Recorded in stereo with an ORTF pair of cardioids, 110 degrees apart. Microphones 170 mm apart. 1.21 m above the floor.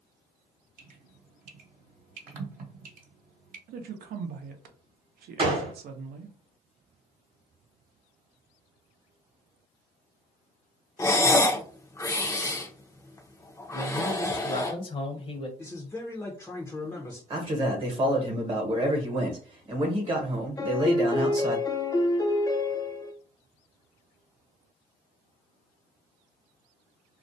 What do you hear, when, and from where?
0.8 s dripping: 55° right, 1.0 m
3.7 s a woman speaking: 65° right, 0.6 m
5.4 s a gunshot: 30° right, 0.8 m
11.0 s breathing: 20° left, 0.6 m
13.7 s a man speaking: 35° left, 0.8 m
15.6 s a man speaking: 15° left, 0.6 m
17.3 s a man speaking: 30° right, 1.0 m
20.6 s a piano: 20° left, 0.5 m